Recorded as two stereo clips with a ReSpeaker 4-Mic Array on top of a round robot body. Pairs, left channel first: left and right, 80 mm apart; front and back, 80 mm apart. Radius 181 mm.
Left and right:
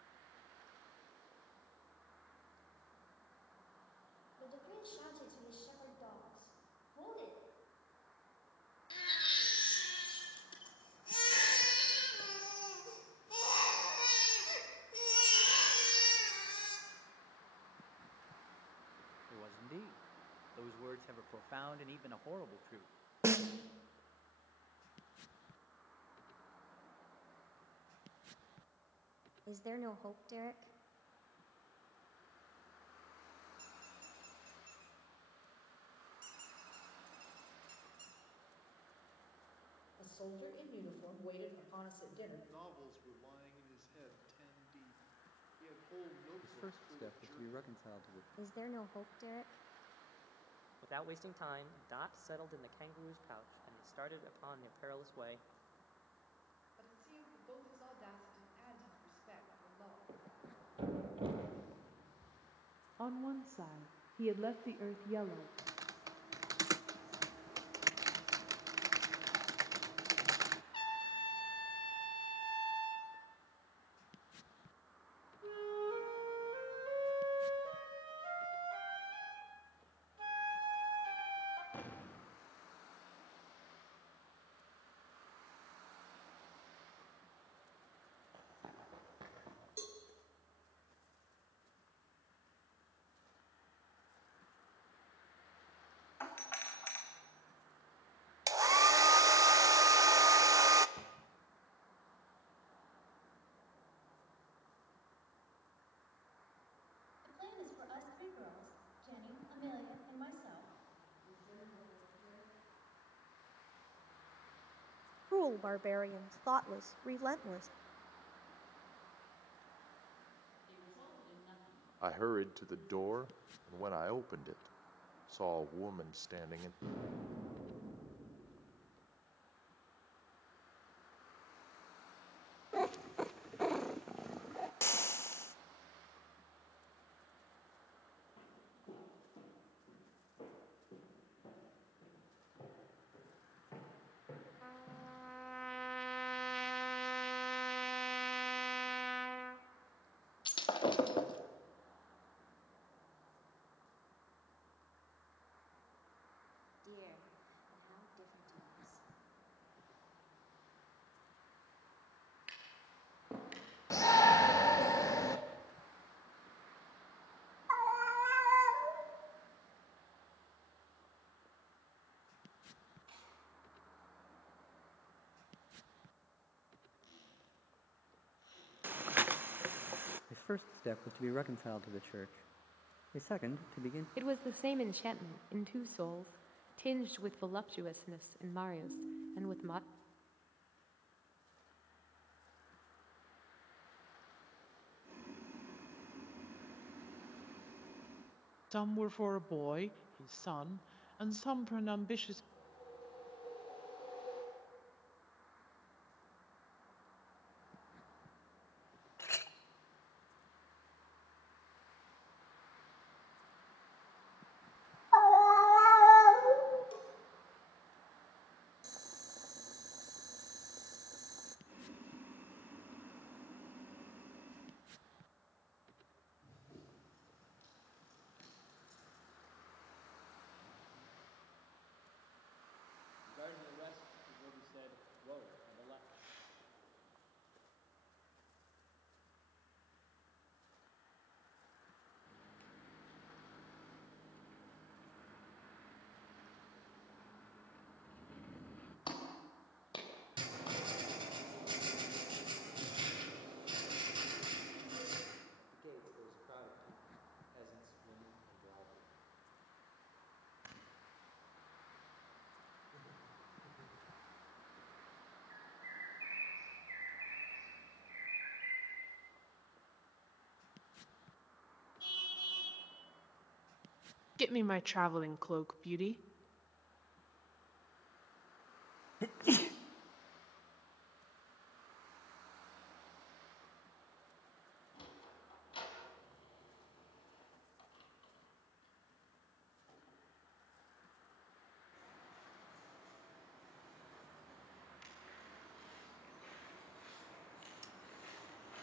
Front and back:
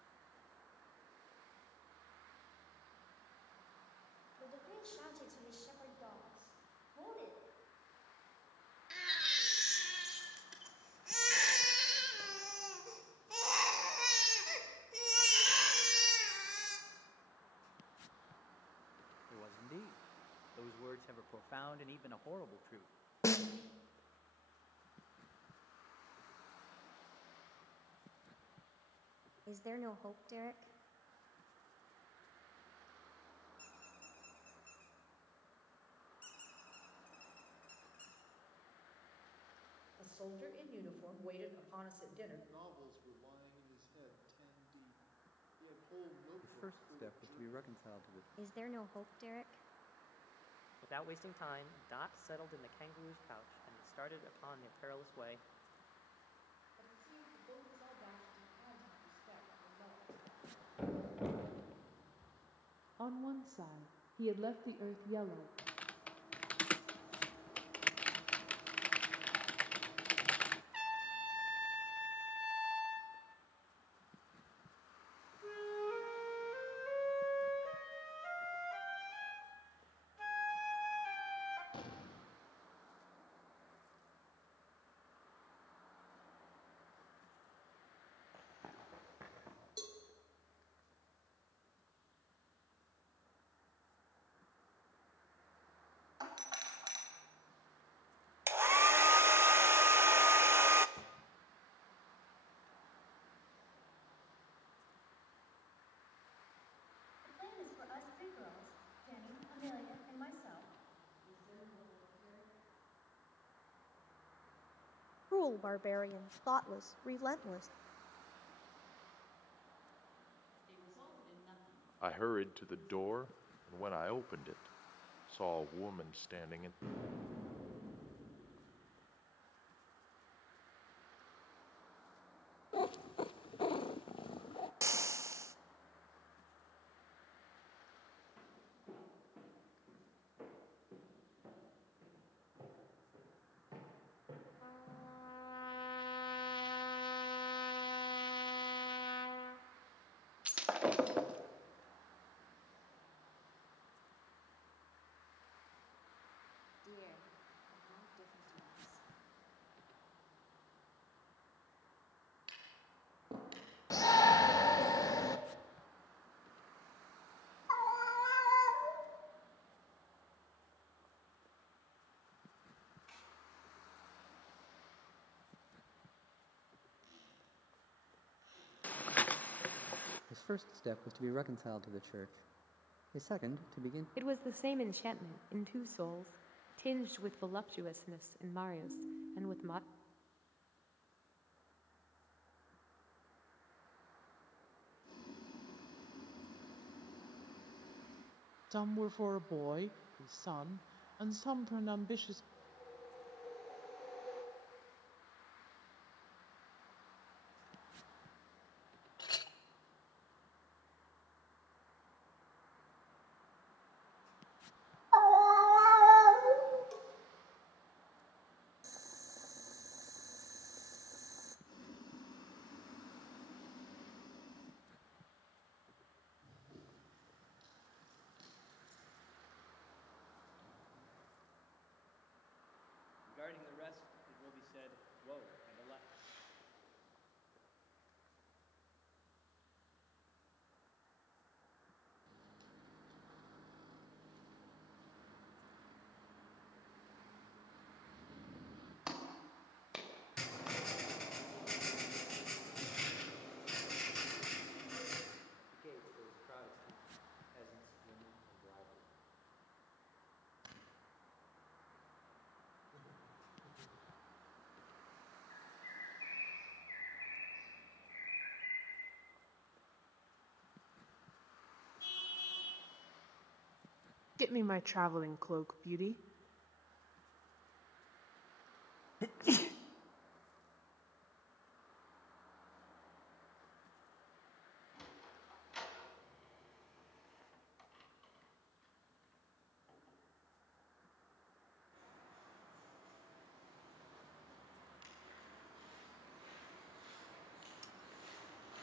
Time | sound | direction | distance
4.4 | a woman speaking | 75° left | 4.5 m
8.9 | a baby crying | 95° left | 3.5 m
19.3 | a man speaking | 45° right | 0.9 m
23.2 | a snare drum | 40° right | 1.5 m
29.5 | a woman speaking | 130° right | 1.2 m
33.6 | a squeak | 70° right | 2 m
40.0 | a woman speaking | 105° left | 3.5 m
42.5 | a man speaking | 175° right | 3 m
46.4 | a man speaking | 55° left | 0.8 m
48.4 | a woman speaking | 80° left | 0.6 m
50.8 | a man speaking | 50° right | 1.0 m
56.8 | a woman speaking | 165° right | 5 m
60.1 | a thud | 95° right | 4 m
63.0 | a woman speaking | 150° right | 1.1 m
65.6 | typing on a keyboard | 70° right | 0.6 m
70.7 | a trumpet | 105° left | 2.5 m
75.4 | a flute | 90° right | 3.5 m
81.7 | an explosion | 20° left | 0.5 m
88.3 | running footsteps | 120° right | 4.5 m
89.8 | a cowbell | 150° right | 2.5 m
96.2 | a doorbell | 150° left | 3.5 m
98.5 | a hair dryer | 125° right | 0.9 m
101.0 | a cupboard door | 40° right | 1.4 m
107.2 | a woman speaking | 70° right | 5.5 m
111.2 | a woman speaking | 120° left | 9.5 m
115.3 | a woman speaking | 40° right | 0.6 m
120.7 | a woman speaking | 90° left | 7 m
122.0 | a man speaking | 70° right | 0.6 m
126.8 | an explosion | 125° right | 8 m
132.7 | a cat meowing | 5° left | 0.5 m
134.8 | frying | 140° left | 0.6 m
138.4 | footsteps | 90° left | 4.5 m
144.6 | a trumpet | 5° left | 1.7 m
150.4 | breaking glass | 105° left | 1.4 m
156.8 | a woman speaking | 45° right | 3 m
162.5 | tapping | 160° right | 4 m
163.9 | a shout | 45° left | 1.2 m
167.7 | a scream | 30° right | 2.0 m
173.1 | tearing paper | 90° right | 7.5 m
177.0 | a squeak | 135° left | 4 m
178.8 | breathing | 50° right | 0.7 m
180.3 | a man speaking | 150° left | 0.6 m
184.2 | a woman speaking | 140° right | 1.0 m
188.8 | a ringtone | 105° left | 3.5 m
195.0 | boiling | 25° right | 1.1 m
198.7 | a woman speaking | 170° left | 0.6 m
202.5 | a whoosh | 90° left | 4 m
209.2 | a clink | 35° left | 0.6 m
215.1 | a scream | 140° left | 0.9 m
216.9 | a bell | 90° left | 3.5 m
218.8 | boiling | 130° right | 0.9 m
221.7 | boiling | 25° right | 1.6 m
226.4 | running footsteps | 150° left | 5.5 m
233.3 | a man speaking | 90° right | 2.5 m
236.1 | tearing paper | 160° right | 6.5 m
242.3 | a microwave | 160° left | 1.5 m
249.1 | a clap | 100° left | 3.5 m
250.4 | writing | 85° right | 5 m
255.6 | a man speaking | 70° right | 3 m
260.6 | snoring | 155° right | 3.5 m
262.9 | laughter | 140° right | 3.5 m
265.5 | a bird | 45° right | 3 m
272.0 | a car horn | 55° left | 6.5 m
274.4 | a woman speaking | 175° right | 0.6 m
279.2 | a sneeze | 45° left | 0.8 m
284.9 | a sliding door | 85° left | 3 m
291.9 | footsteps | 175° right | 9.5 m
297.8 | a snare drum | 135° right | 1.7 m